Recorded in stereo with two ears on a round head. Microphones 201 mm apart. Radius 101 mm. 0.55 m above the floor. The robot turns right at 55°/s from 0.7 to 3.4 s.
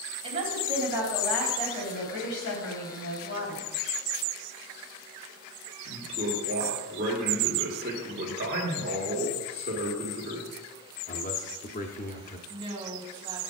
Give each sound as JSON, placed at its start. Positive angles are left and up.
{"t": 0.2, "sound": "a woman speaking", "azimuth_deg": -25, "distance_m": 3.5}
{"t": 5.8, "sound": "a man speaking", "side_deg": -45, "distance_m": 2.0}
{"t": 11.1, "sound": "a man speaking", "side_deg": 35, "distance_m": 0.8}
{"t": 12.5, "sound": "a woman speaking", "side_deg": -20, "distance_m": 3.0}